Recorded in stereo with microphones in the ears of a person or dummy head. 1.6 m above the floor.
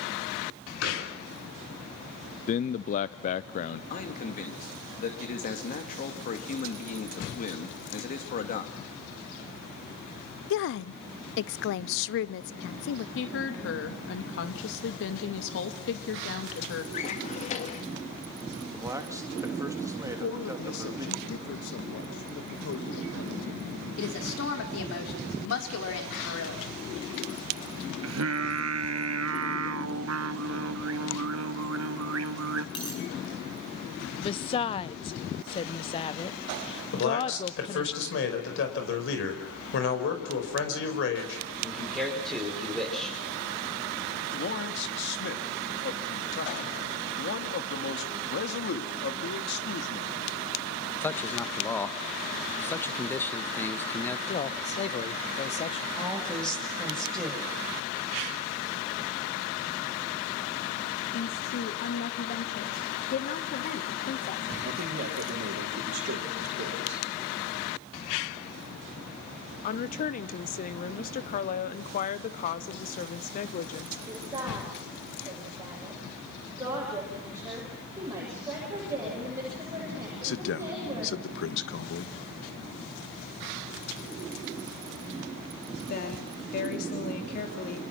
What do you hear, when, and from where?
0.8 s a thud: 75° left (ahead or behind), 9 m
2.5 s a man speaking: 45° left (ahead or behind), 0.5 m
3.9 s a man speaking: 45° left (ahead or behind), 2.5 m
10.5 s a woman speaking: 65° left (ahead or behind), 0.5 m
13.2 s a woman speaking: 75° left (ahead or behind), 2.0 m
16.9 s a drawer: 35° left (ahead or behind), 1.5 m
18.7 s a man speaking: 20° right (ahead or behind), 3 m
20.1 s a man speaking: 70° left (ahead or behind), 2 m
24.0 s a woman speaking: 80° left, 4.5 m
28.0 s singing: 80° right, 0.8 m
32.8 s a dropped coin: 25° left (ahead or behind), 4.5 m
34.2 s a woman speaking: 35° left (ahead or behind), 0.8 m
36.9 s a man speaking: 80° left, 5.5 m
41.6 s a man speaking: 5° left (ahead or behind), 6 m
44.3 s a man speaking: 70° left (ahead or behind), 2.5 m
51.0 s a man speaking: 10° left (ahead or behind), 1.2 m
54.3 s a man speaking: 30° left (ahead or behind), 1.2 m
56.0 s a woman speaking: 5° left (ahead or behind), 7 m
61.1 s a woman speaking: 45° left (ahead or behind), 2 m
64.6 s a man speaking: 45° right (ahead or behind), 4.5 m
69.6 s a woman speaking: 40° left (ahead or behind), 1.0 m
74.1 s a woman speaking: 20° right (ahead or behind), 6.5 m
80.2 s a man speaking: 70° left (ahead or behind), 1.4 m
85.9 s a woman speaking: 55° left (ahead or behind), 3 m